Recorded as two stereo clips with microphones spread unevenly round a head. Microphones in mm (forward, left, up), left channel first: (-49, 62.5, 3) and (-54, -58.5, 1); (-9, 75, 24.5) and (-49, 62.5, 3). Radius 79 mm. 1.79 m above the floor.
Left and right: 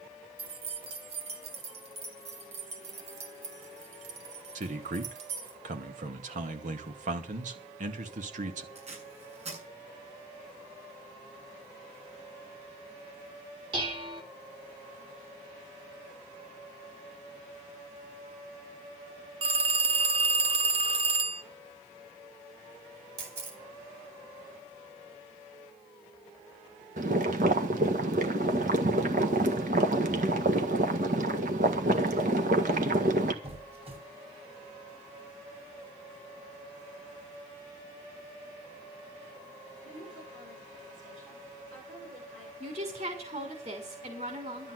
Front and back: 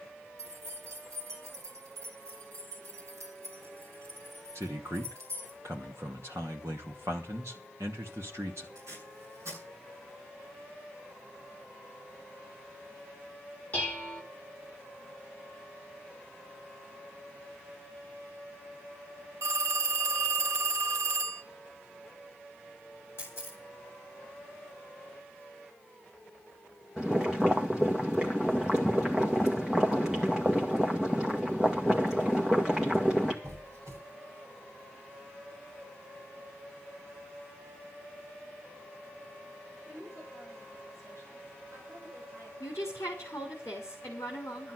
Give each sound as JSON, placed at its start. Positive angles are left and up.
{"t": 0.4, "sound": "keys jangling", "azimuth_deg": -125, "distance_m": 1.9}
{"t": 4.5, "sound": "a man speaking", "azimuth_deg": -95, "distance_m": 2.5}
{"t": 8.8, "sound": "tape being pulled", "azimuth_deg": -115, "distance_m": 8.5}
{"t": 13.7, "sound": "dishes clattering", "azimuth_deg": -35, "distance_m": 2.0}
{"t": 19.4, "sound": "a phone ringing", "azimuth_deg": -120, "distance_m": 1.5}
{"t": 23.2, "sound": "a camera shutter", "azimuth_deg": -45, "distance_m": 5.0}
{"t": 27.0, "sound": "boiling", "azimuth_deg": -65, "distance_m": 1.6}
{"t": 33.4, "sound": "a squeak", "azimuth_deg": -125, "distance_m": 7.5}
{"t": 39.8, "sound": "a woman speaking", "azimuth_deg": -100, "distance_m": 9.0}
{"t": 42.6, "sound": "a woman speaking", "azimuth_deg": -40, "distance_m": 6.0}